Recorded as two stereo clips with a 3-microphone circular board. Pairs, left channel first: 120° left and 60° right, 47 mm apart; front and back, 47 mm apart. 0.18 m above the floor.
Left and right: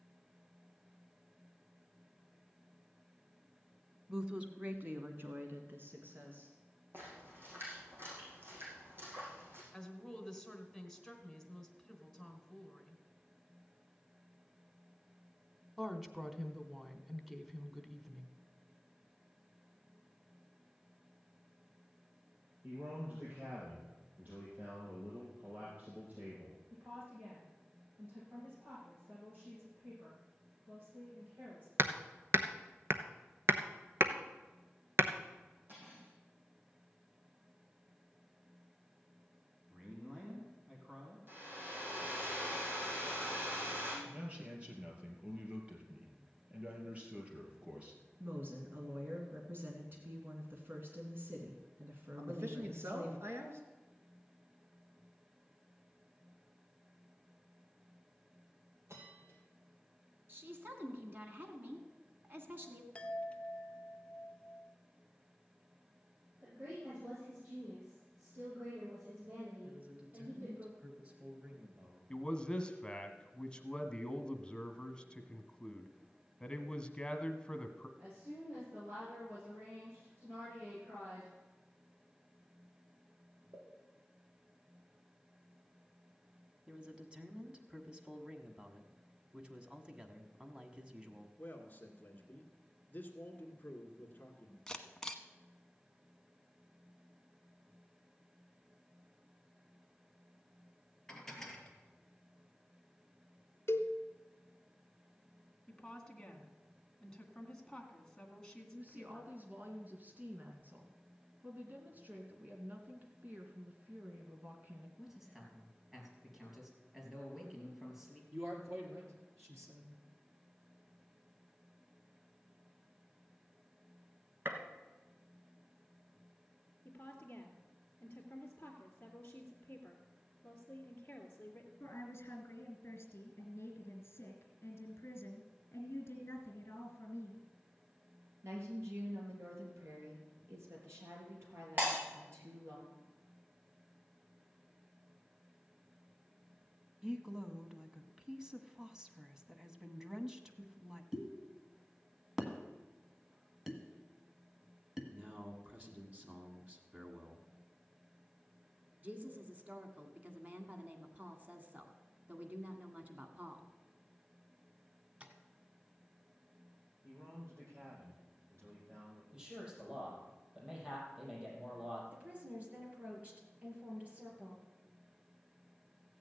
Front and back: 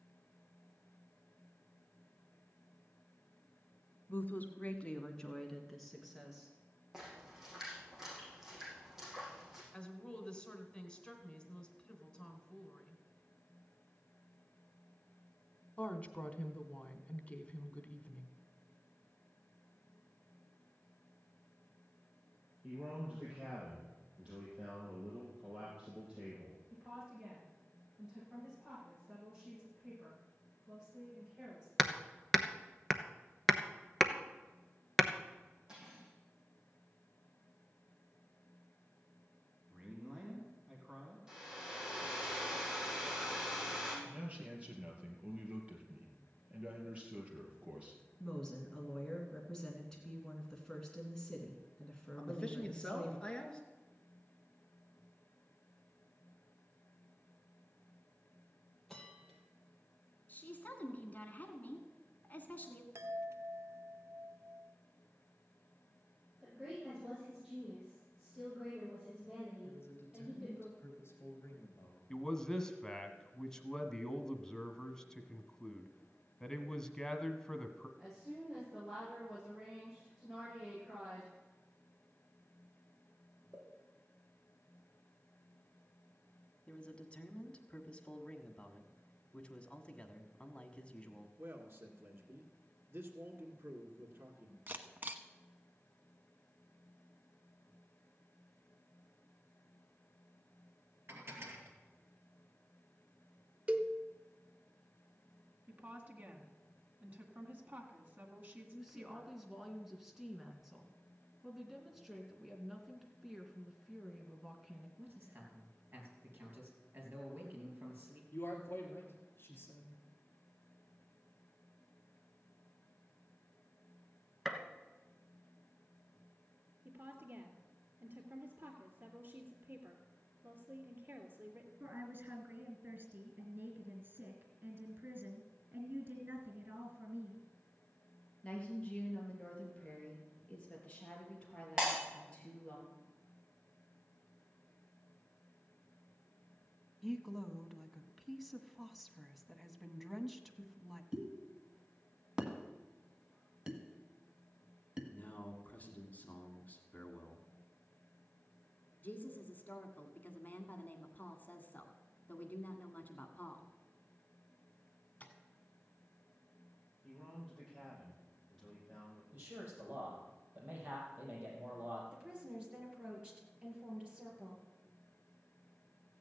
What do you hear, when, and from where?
4.1 s a woman speaking: 5° left, 1.5 m; by 6.5 s 100° right, 3 m
6.9 s a splash: 100° right, 5 m
9.7 s a woman speaking: 25° left, 1.5 m
15.8 s a woman speaking: 20° left, 1.1 m
22.6 s a man speaking: 115° right, 5 m
26.7 s a woman speaking: 110° right, 7.5 m
31.8 s hammering: 90° right, 0.9 m
35.7 s cutlery clinking: 105° right, 6 m
39.7 s a man speaking: 120° right, 1.9 m
41.3 s a hair dryer: 105° right, 4.5 m
44.0 s a man speaking: 125° right, 3 m
48.2 s a woman speaking: 80° right, 2 m
52.2 s a man speaking: 75° right, 2 m
58.9 s a bell: 85° right, 4 m
60.3 s a woman speaking: 40° right, 2.0 m
63.0 s a chime: 175° right, 0.6 m
66.4 s a woman speaking: 100° right, 7 m
69.6 s a man speaking: 20° right, 3.5 m
72.1 s a man speaking: 65° left, 1.2 m
78.0 s a woman speaking: 100° right, 9 m
83.5 s a pop: 80° right, 5 m
86.7 s a man speaking: 30° right, 1.3 m
91.4 s a man speaking: 170° left, 2 m
94.7 s a camera shutter: 165° right, 1.0 m
101.1 s dishes clattering: 160° right, 2 m
103.7 s a cowbell: 130° left, 1.0 m
105.7 s a woman speaking: 170° right, 1.9 m
108.7 s a woman speaking: 100° right, 2 m
115.0 s a man speaking: 145° right, 4.5 m
118.3 s a man speaking: 40° right, 3 m
124.5 s a gunshot: 95° right, 1.4 m
126.8 s a woman speaking: straight behind, 2.5 m
131.8 s a woman speaking: 145° left, 2.5 m
138.4 s a woman speaking: 65° right, 4 m
141.8 s breaking glass: 110° right, 7.5 m
147.0 s a woman speaking: 100° right, 1.0 m
151.1 s a pop: 135° right, 1.5 m
155.1 s a man speaking: 30° right, 1.6 m
159.0 s a woman speaking: 30° right, 1.6 m
165.2 s tapping: 25° right, 1.5 m
167.0 s a man speaking: 90° right, 6.5 m
169.3 s a man speaking: 135° right, 5 m
172.1 s a woman speaking: 120° right, 4 m